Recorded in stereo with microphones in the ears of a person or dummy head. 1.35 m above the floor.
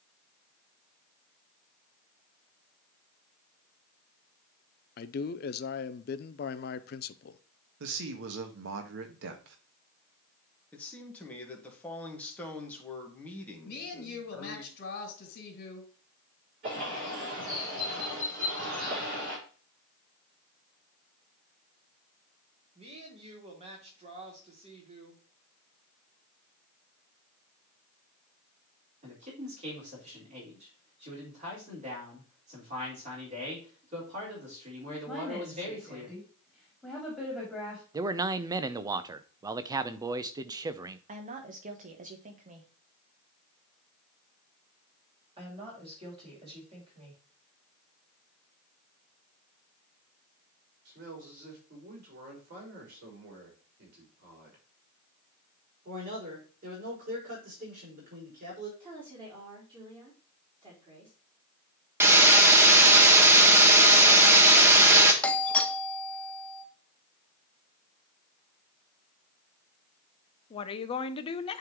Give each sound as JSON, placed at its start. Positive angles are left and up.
{"t": 5.0, "sound": "a man speaking", "side_deg": 50, "distance_m": 0.5}
{"t": 7.8, "sound": "a man speaking", "side_deg": -70, "distance_m": 1.3}
{"t": 10.7, "sound": "a man speaking", "side_deg": 10, "distance_m": 1.9}
{"t": 13.7, "sound": "a woman speaking", "side_deg": 60, "distance_m": 3.0}
{"t": 16.6, "sound": "a bird", "side_deg": -45, "distance_m": 5.0}
{"t": 22.8, "sound": "a woman speaking", "side_deg": -35, "distance_m": 2.5}
{"t": 29.0, "sound": "a man speaking", "side_deg": -40, "distance_m": 5.0}
{"t": 35.1, "sound": "a woman speaking", "side_deg": 0, "distance_m": 2.5}
{"t": 37.9, "sound": "a man speaking", "side_deg": -25, "distance_m": 0.5}
{"t": 41.1, "sound": "a woman speaking", "side_deg": -40, "distance_m": 1.4}
{"t": 45.4, "sound": "a woman speaking", "side_deg": -30, "distance_m": 4.5}
{"t": 50.9, "sound": "a man speaking", "side_deg": -50, "distance_m": 4.5}
{"t": 55.9, "sound": "a man speaking", "side_deg": -45, "distance_m": 5.0}
{"t": 58.8, "sound": "a woman speaking", "side_deg": -20, "distance_m": 3.5}
{"t": 62.0, "sound": "a hiss", "side_deg": -15, "distance_m": 1.3}
{"t": 65.2, "sound": "a doorbell", "side_deg": 5, "distance_m": 0.6}
{"t": 70.5, "sound": "a woman speaking", "side_deg": 30, "distance_m": 0.6}